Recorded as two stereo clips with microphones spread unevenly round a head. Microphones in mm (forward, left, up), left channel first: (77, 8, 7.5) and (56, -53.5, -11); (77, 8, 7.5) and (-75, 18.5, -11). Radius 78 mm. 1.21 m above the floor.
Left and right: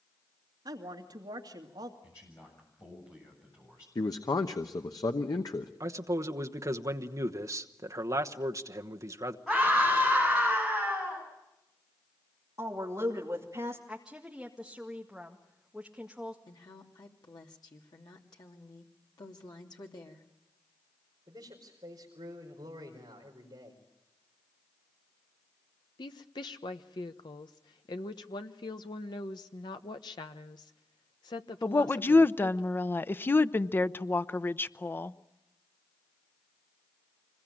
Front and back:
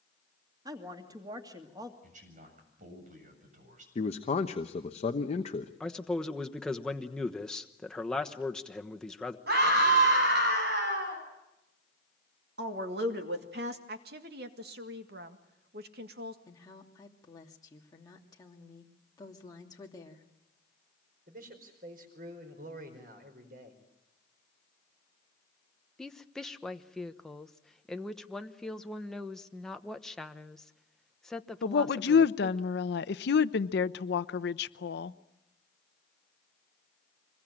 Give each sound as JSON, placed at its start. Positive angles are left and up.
{"t": 0.7, "sound": "a woman speaking", "azimuth_deg": -120, "distance_m": 2.5}
{"t": 2.0, "sound": "a man speaking", "azimuth_deg": 135, "distance_m": 7.5}
{"t": 4.0, "sound": "a man speaking", "azimuth_deg": 45, "distance_m": 1.0}
{"t": 5.8, "sound": "a man speaking", "azimuth_deg": -90, "distance_m": 1.1}
{"t": 9.5, "sound": "a scream", "azimuth_deg": 155, "distance_m": 9.5}
{"t": 12.6, "sound": "a woman speaking", "azimuth_deg": -170, "distance_m": 2.5}
{"t": 13.9, "sound": "a woman speaking", "azimuth_deg": 170, "distance_m": 1.9}
{"t": 16.5, "sound": "a woman speaking", "azimuth_deg": 65, "distance_m": 2.5}
{"t": 21.3, "sound": "a man speaking", "azimuth_deg": -145, "distance_m": 4.5}
{"t": 26.0, "sound": "a woman speaking", "azimuth_deg": 85, "distance_m": 1.1}
{"t": 31.6, "sound": "a woman speaking", "azimuth_deg": 10, "distance_m": 0.8}